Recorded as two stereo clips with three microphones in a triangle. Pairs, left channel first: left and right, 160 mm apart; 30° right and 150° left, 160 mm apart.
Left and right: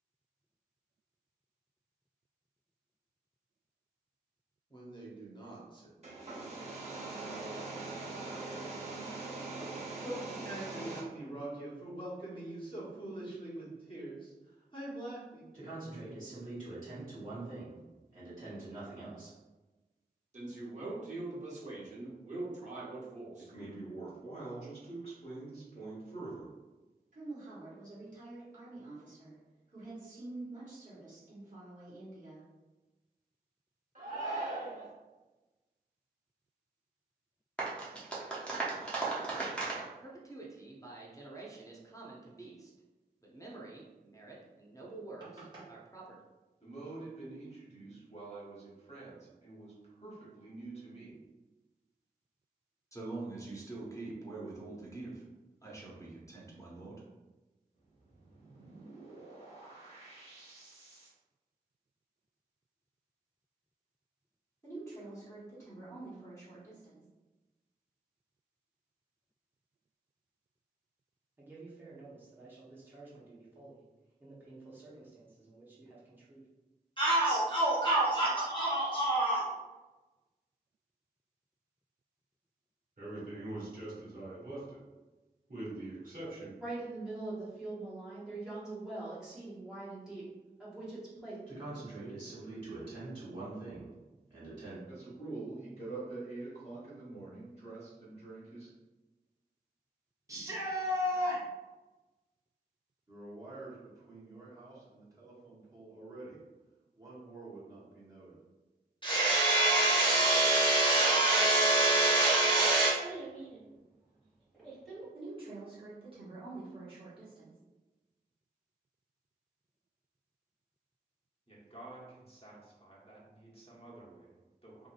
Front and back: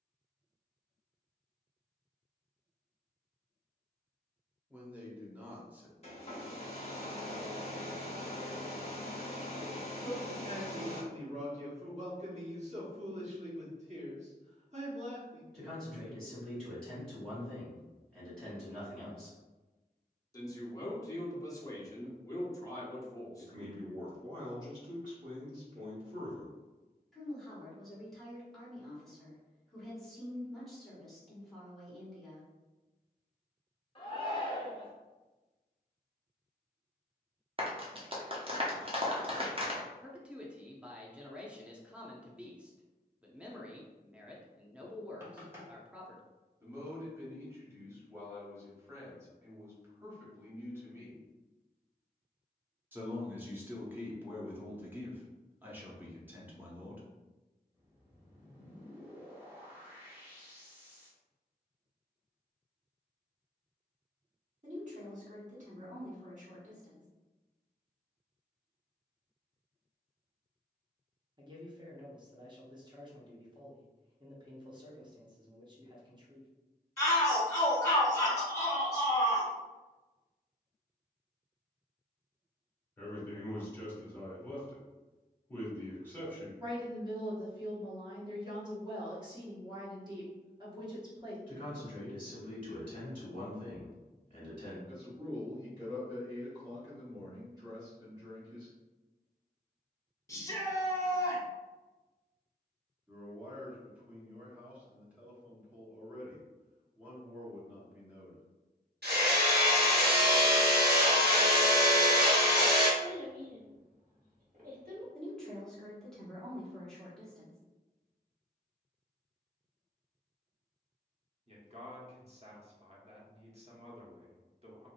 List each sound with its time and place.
4.7 s a man speaking: 80° left, 0.8 m
6.0 s a hair dryer: 60° right, 0.8 m
10.0 s a man speaking: 135° left, 1.3 m
15.5 s a man speaking: 130° right, 1.8 m
20.3 s a man speaking: 90° right, 0.9 m
23.4 s a man speaking: 105° left, 1.0 m
27.1 s a woman speaking: 120° right, 1.7 m
34.0 s a shout: 80° right, 1.1 m
37.6 s a clap: 165° left, 0.7 m
39.9 s a man speaking: 80° left, 0.6 m
45.2 s knocking: 140° right, 1.1 m
46.6 s a man speaking: 85° left, 1.2 m
52.9 s a man speaking: 100° left, 0.7 m
57.7 s a whoosh: 80° left, 0.9 m
64.6 s a woman speaking: 155° left, 1.7 m
71.4 s a man speaking: 160° right, 0.8 m
77.0 s a shout: 55° left, 1.0 m
83.0 s a man speaking: 105° right, 1.4 m
86.6 s a woman speaking: 175° right, 1.2 m
91.5 s a man speaking: 60° right, 1.5 m
94.9 s a man speaking: 100° left, 1.0 m
100.3 s a shout: 60° right, 0.8 m
103.1 s a man speaking: 140° right, 1.0 m
109.0 s hammering: 150° left, 0.8 m
113.0 s a child speaking: straight behind, 1.6 m
115.2 s a woman speaking: 115° right, 1.2 m
121.5 s a man speaking: 125° left, 0.8 m